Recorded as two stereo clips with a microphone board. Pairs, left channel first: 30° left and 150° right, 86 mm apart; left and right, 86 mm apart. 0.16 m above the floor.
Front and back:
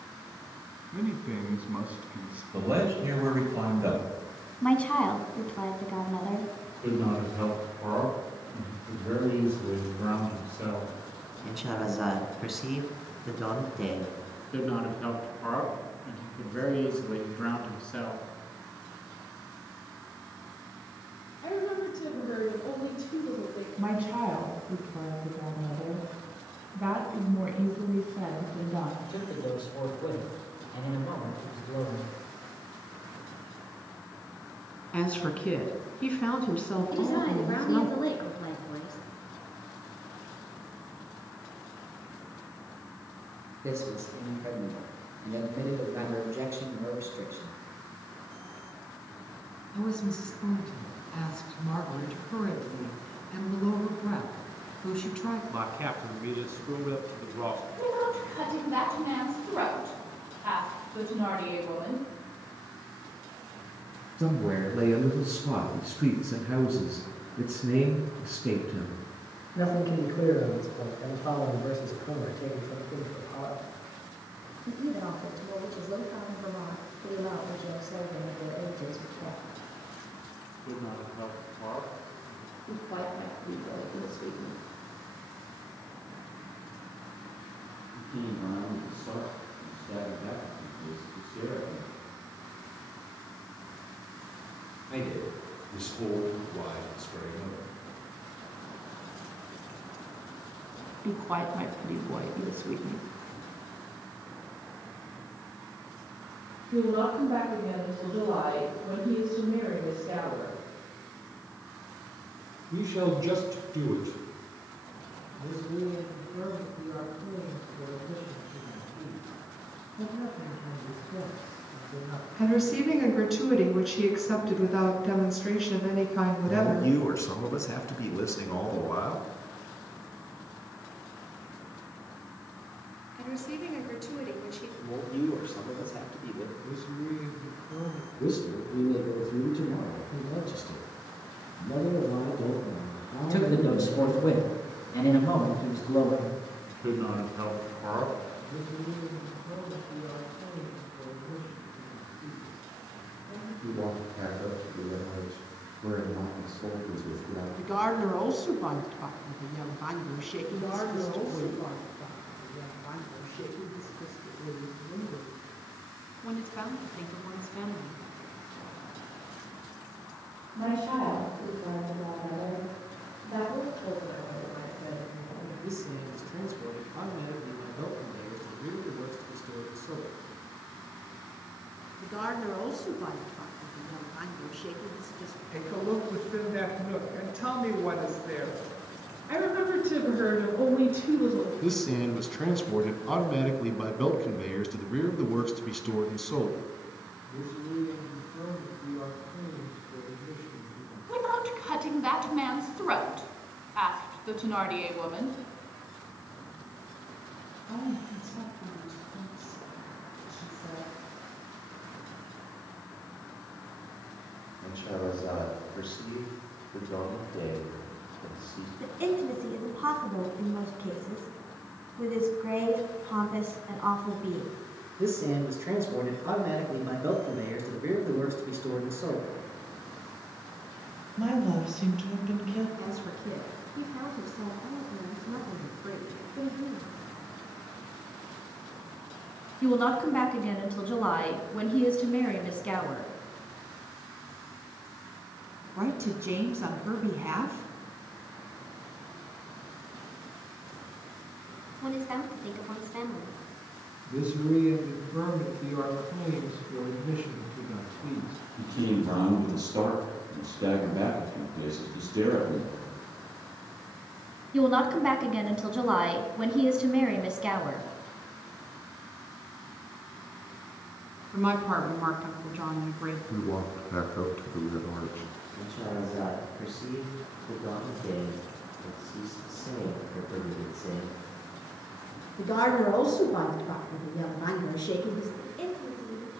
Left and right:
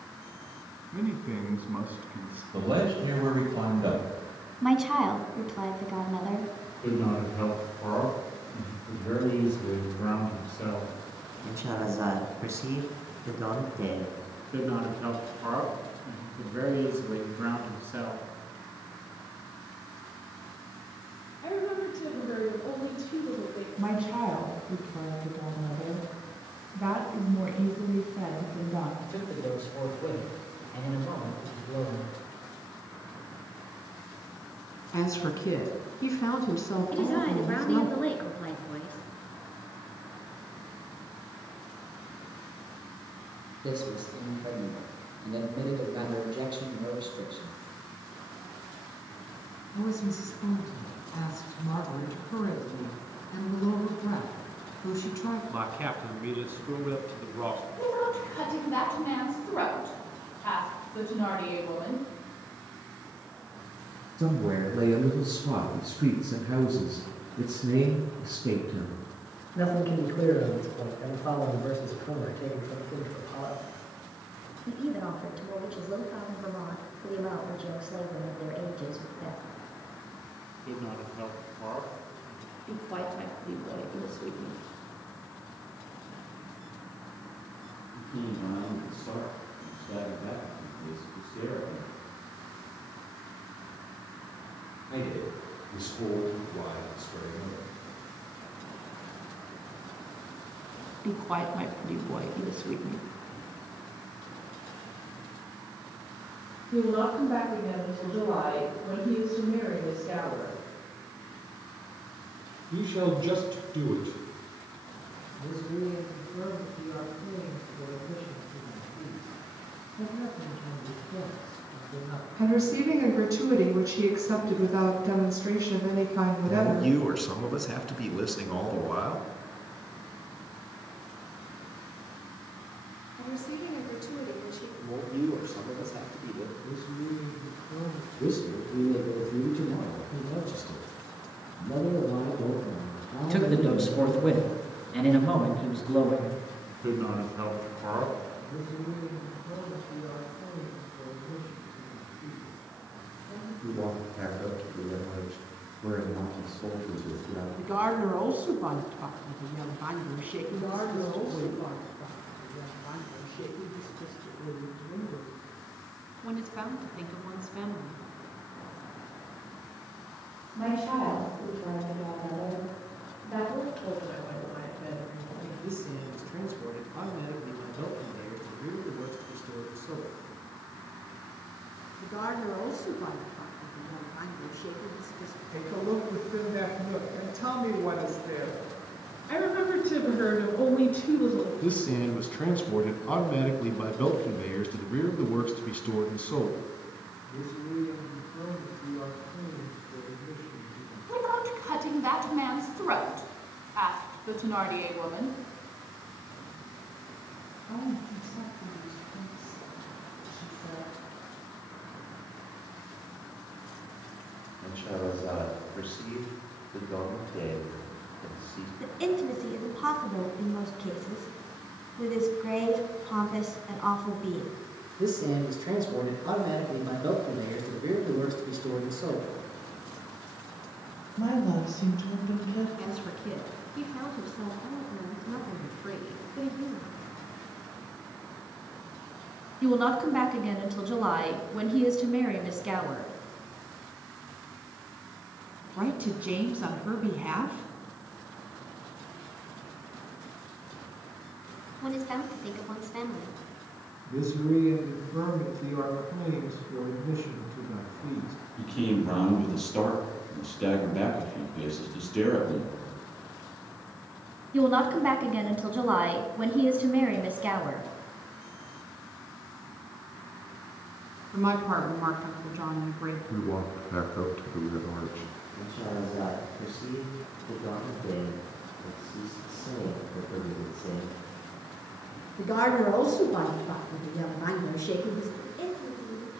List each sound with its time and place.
0.9 s a man speaking: 115° right, 1.1 m
2.5 s a man speaking: 105° right, 3.5 m
4.6 s a woman speaking: 15° right, 1.1 m
6.8 s a man speaking: 150° left, 5 m
11.4 s a man speaking: 65° right, 1.6 m
14.5 s a man speaking: 40° right, 2.5 m
21.4 s a woman speaking: 55° left, 4.5 m
23.8 s a woman speaking: 130° right, 1.4 m
29.0 s a man speaking: 30° left, 4.5 m
34.9 s a woman speaking: 95° left, 1.3 m
36.9 s a woman speaking: 20° left, 1.8 m
43.6 s a man speaking: 100° right, 2.5 m
49.7 s a woman speaking: 105° left, 2 m
55.5 s a man speaking: 130° right, 1.2 m
57.8 s a woman speaking: 150° left, 4.5 m
64.2 s a man speaking: 85° right, 1.4 m
69.5 s a man speaking: 45° left, 2.5 m
74.7 s a woman speaking: 165° right, 1.6 m
80.7 s a man speaking: 5° left, 3 m
82.7 s a woman speaking: 10° left, 3.5 m
87.9 s a man speaking: 140° left, 4 m
94.9 s a man speaking: 115° left, 5 m
101.0 s a woman speaking: 145° right, 1.1 m
106.7 s a woman speaking: 170° right, 5 m
112.7 s a man speaking: 110° right, 3 m
115.4 s a man speaking: 165° left, 2 m
122.4 s a woman speaking: 65° right, 2 m
126.5 s a man speaking: 5° left, 1.4 m
133.2 s a woman speaking: 120° left, 2.5 m
134.8 s a man speaking: 35° right, 4 m
136.6 s a man speaking: 110° left, 2 m
138.1 s a man speaking: 25° left, 2.5 m
143.2 s a man speaking: 5° left, 2.5 m
146.8 s a man speaking: 120° right, 1.8 m
148.4 s a man speaking: 135° left, 4.5 m
153.6 s a man speaking: 175° right, 3 m
157.6 s a woman speaking: 60° right, 1.2 m
160.5 s a woman speaking: 80° left, 2.5 m
166.2 s a woman speaking: 20° right, 1.4 m
170.6 s a woman speaking: 165° right, 5 m
173.5 s a woman speaking: 10° left, 3 m
175.6 s a man speaking: 130° right, 1.5 m
182.0 s a woman speaking: 120° left, 1.4 m
185.5 s a woman speaking: 75° right, 2.5 m
189.3 s a woman speaking: 155° left, 3 m
191.6 s a man speaking: 110° left, 1.0 m
197.3 s a man speaking: 150° left, 4.5 m
201.1 s a woman speaking: 80° right, 1.3 m
207.7 s a woman speaking: 120° left, 3 m
214.6 s a man speaking: 25° left, 4 m
218.8 s a woman speaking: 170° right, 1.6 m
225.0 s a man speaking: 100° right, 2.5 m
231.2 s a woman speaking: 130° left, 3 m
232.8 s a woman speaking: 165° right, 1.3 m
239.6 s a woman speaking: 15° right, 1.1 m
245.8 s a woman speaking: 145° right, 1.1 m
251.8 s a woman speaking: 170° right, 1.3 m
254.1 s a man speaking: 90° right, 2.0 m
258.6 s a man speaking: 175° left, 4 m
264.5 s a woman speaking: 90° right, 1.1 m
271.3 s a woman speaking: 95° right, 1.4 m
273.3 s a man speaking: 55° left, 1.2 m
275.6 s a man speaking: 120° left, 2.5 m
282.4 s a woman speaking: 50° left, 2 m
285.4 s a woman speaking: 110° left, 4.5 m